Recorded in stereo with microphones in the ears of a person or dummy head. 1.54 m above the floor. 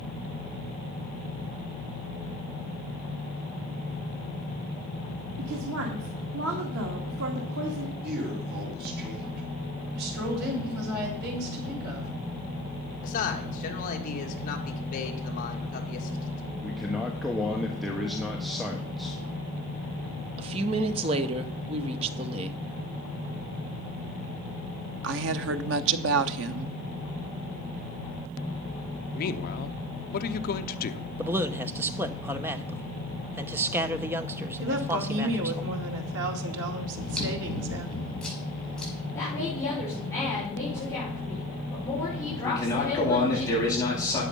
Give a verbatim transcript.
Because once, long ago, before the poison... Here, all was changed. I strolled in because I had things to think of. Besides, general ideas cannot be conveyed to the mind without the assistance. We cannot go on if there is not silence. A few minutes later, we reached the lake. I had heard much about him. Meanwhile, what are you going to do? The balloon has to split automatically, and to scatter the youngsters in their flossy mattress. With more than a thousand dollars in savings, and that made the others mad, and they took after me. But Lord, he drops. We cannot go on if there is not silence.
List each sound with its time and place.
5.4 s a woman speaking: 80° right, 2 m
8.0 s a man speaking: 55° right (ahead or behind), 5 m
9.9 s a woman speaking: 55° right (ahead or behind), 6 m
13.0 s a man speaking: 45° left (ahead or behind), 2.5 m
16.6 s a man speaking: 5° right (ahead or behind), 1.2 m
20.4 s a woman speaking: 35° right (ahead or behind), 0.9 m
25.0 s a woman speaking: 65° right (ahead or behind), 0.9 m
29.1 s a man speaking: 45° left (ahead or behind), 0.9 m
31.2 s a man speaking: 15° right (ahead or behind), 0.8 m
34.6 s a woman speaking: 80° right, 2 m
36.9 s chewing: 5° left (ahead or behind), 8.5 m
39.1 s a woman speaking: 15° left (ahead or behind), 5.5 m
42.4 s a man speaking: 20° left (ahead or behind), 9 m